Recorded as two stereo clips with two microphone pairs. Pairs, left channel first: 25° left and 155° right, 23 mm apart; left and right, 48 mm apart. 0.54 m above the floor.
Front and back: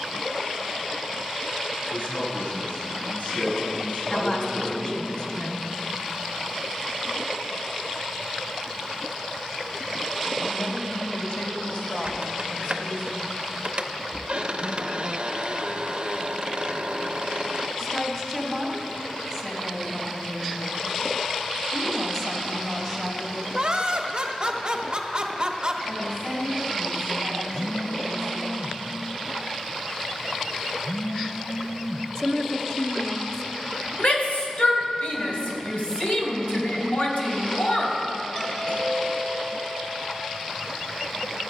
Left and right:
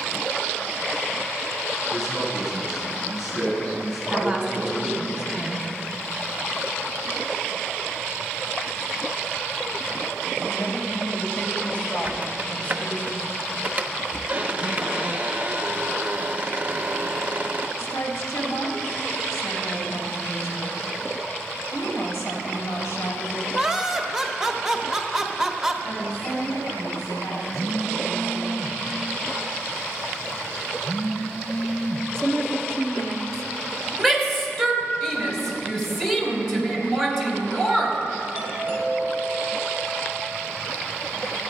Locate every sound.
1.9 s a man speaking: 10° right, 5.5 m
4.1 s a woman speaking: 15° right, 2 m
10.5 s a woman speaking: 35° left, 2.5 m
12.1 s a squeak: 135° right, 0.5 m
17.8 s a woman speaking: 95° left, 2.5 m
23.6 s laughter: 170° right, 1.1 m
25.8 s a woman speaking: 75° left, 3 m
27.5 s a phone buzzing: 5° right, 3 m
32.1 s a woman speaking: 30° left, 0.9 m
34.0 s a shout: 5° left, 2.5 m
38.4 s a doorbell: 10° right, 2.5 m